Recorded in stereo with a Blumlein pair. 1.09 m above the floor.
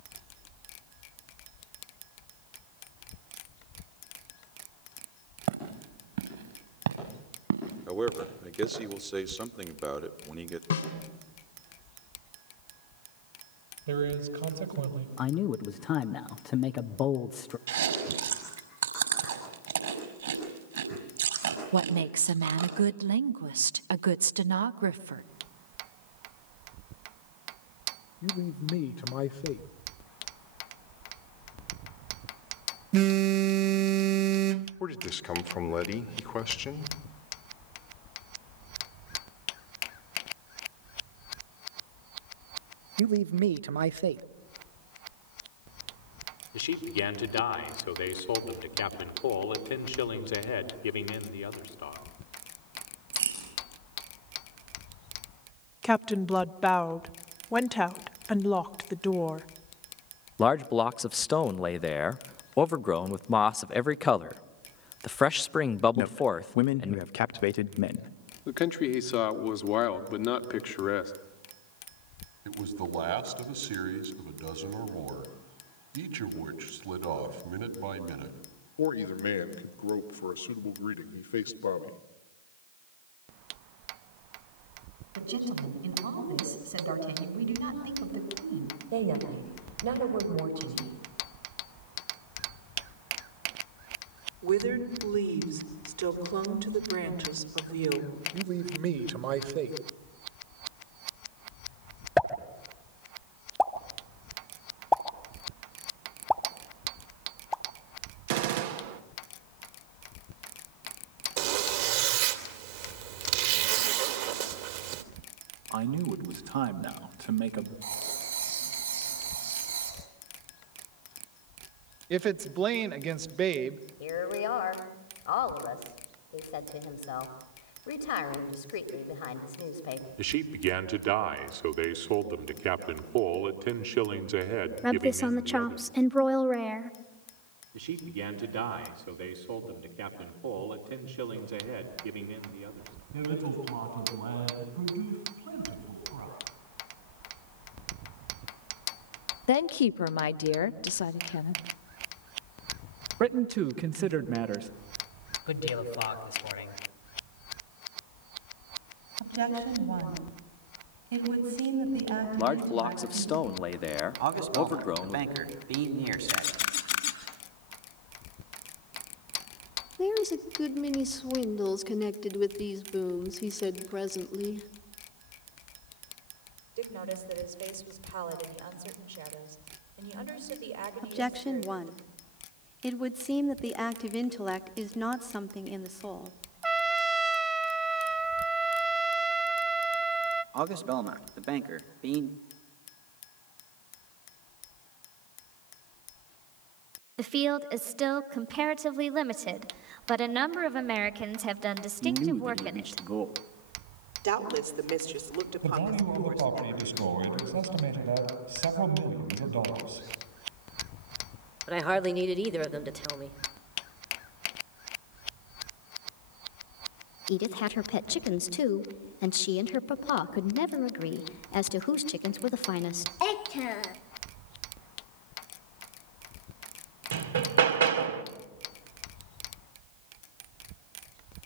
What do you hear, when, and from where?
5.5 s footsteps: 55° right, 3.5 m; by 8.7 s 70° right, 8 m
7.9 s a man speaking: 10° right, 1.7 m
10.7 s a snare drum: 65° left, 3 m
13.9 s a man speaking: 65° right, 4.5 m
15.2 s a man speaking: 35° left, 0.9 m
17.7 s chewing: 65° right, 5 m
21.7 s a woman speaking: 70° right, 0.6 m
28.2 s a man speaking: 45° left, 0.8 m
32.9 s a phone buzzing: 35° right, 0.7 m
34.8 s a man speaking: 30° left, 1.7 m
43.0 s a man speaking: 65° right, 0.5 m
46.5 s a man speaking: 65° left, 2.5 m
53.1 s a crack: 70° right, 7.5 m
55.8 s a woman speaking: 5° left, 0.7 m
60.4 s a man speaking: 20° left, 0.6 m
66.0 s a man speaking: 50° left, 0.7 m
68.5 s a man speaking: 40° left, 1.7 m
72.5 s a man speaking: 55° right, 3.5 m
78.8 s a man speaking: 70° left, 1.3 m
85.2 s a woman speaking: 70° right, 6.5 m
88.9 s a woman speaking: 65° right, 4.5 m
94.4 s a woman speaking: 65° right, 3.5 m
98.3 s a man speaking: 40° right, 2.5 m
102.2 s a pop: 5° left, 1.8 m
108.3 s a gunshot: 55° right, 1.5 m
111.4 s a zipper: 50° right, 2.5 m
115.7 s a man speaking: 60° right, 2.0 m
117.8 s writing: 70° right, 6 m
122.1 s a woman speaking: 30° right, 1.3 m
124.0 s a woman speaking: 60° left, 2.5 m
130.2 s a man speaking: 50° right, 2.5 m
134.8 s a woman speaking: straight ahead, 1.4 m
137.7 s a man speaking: 65° right, 3 m
143.1 s a man speaking: 65° right, 5 m
149.5 s a woman speaking: 60° left, 0.7 m
153.2 s a man speaking: 35° right, 1.2 m
155.5 s a man speaking: 65° left, 3 m
159.2 s a woman speaking: 65° right, 5.5 m
162.4 s a man speaking: 35° left, 1.6 m
164.2 s a man speaking: 60° right, 4 m
166.3 s a camera shutter: 55° left, 2.5 m
170.0 s a woman speaking: 10° left, 1.5 m
176.8 s a woman speaking: 65° right, 4 m
181.0 s a woman speaking: 5° left, 1.5 m
186.6 s a trumpet: 10° right, 0.5 m
190.5 s a man speaking: 40° right, 1.6 m
197.2 s a woman speaking: 30° right, 1.5 m
202.0 s a man speaking: 30° right, 1.6 m
204.2 s a woman speaking: 60° right, 3.5 m
205.6 s a man speaking: 65° right, 7 m
211.7 s a woman speaking: 5° right, 1.7 m
217.3 s a woman speaking: 55° left, 1.3 m
223.2 s a child speaking: 40° left, 1.2 m
227.1 s hammering: 70° right, 1.8 m